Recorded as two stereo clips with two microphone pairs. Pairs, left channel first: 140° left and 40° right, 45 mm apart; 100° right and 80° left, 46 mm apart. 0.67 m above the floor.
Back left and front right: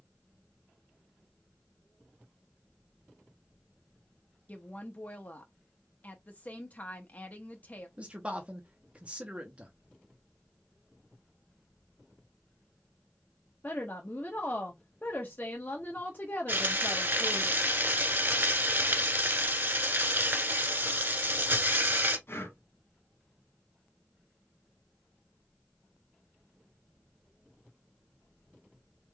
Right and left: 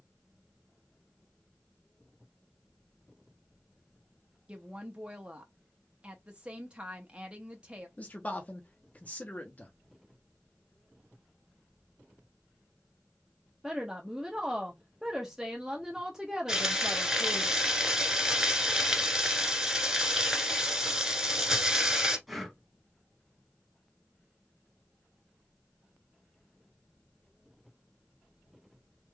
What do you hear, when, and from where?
4.5 s a woman speaking: 130° left, 0.8 m
8.0 s a man speaking: 80° right, 0.9 m
13.6 s a woman speaking: 150° left, 0.7 m
16.5 s frying: straight ahead, 1.5 m
22.3 s breathing: 165° left, 1.2 m